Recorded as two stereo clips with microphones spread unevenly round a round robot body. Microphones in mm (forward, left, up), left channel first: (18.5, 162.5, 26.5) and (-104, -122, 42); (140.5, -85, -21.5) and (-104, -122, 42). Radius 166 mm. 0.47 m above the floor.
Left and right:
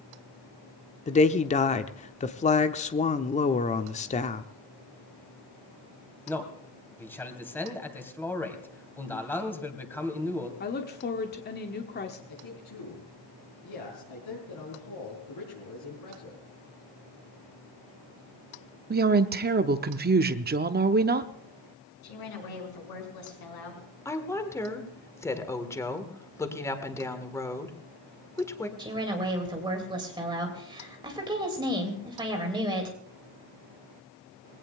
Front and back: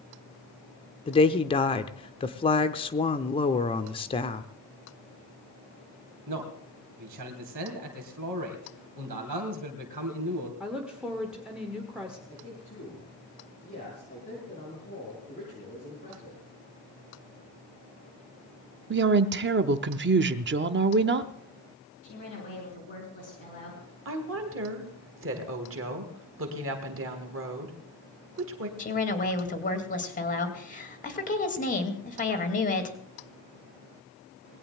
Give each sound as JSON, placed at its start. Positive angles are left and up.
{"t": 1.1, "sound": "a woman speaking", "azimuth_deg": 20, "distance_m": 0.8}
{"t": 6.3, "sound": "a man speaking", "azimuth_deg": 150, "distance_m": 2.5}
{"t": 10.6, "sound": "a woman speaking", "azimuth_deg": 80, "distance_m": 1.2}
{"t": 12.3, "sound": "a man speaking", "azimuth_deg": 75, "distance_m": 5.0}
{"t": 18.9, "sound": "a woman speaking", "azimuth_deg": -145, "distance_m": 0.8}
{"t": 22.0, "sound": "a woman speaking", "azimuth_deg": 70, "distance_m": 6.0}
{"t": 24.1, "sound": "a woman speaking", "azimuth_deg": 145, "distance_m": 1.9}
{"t": 28.8, "sound": "a woman speaking", "azimuth_deg": -35, "distance_m": 3.0}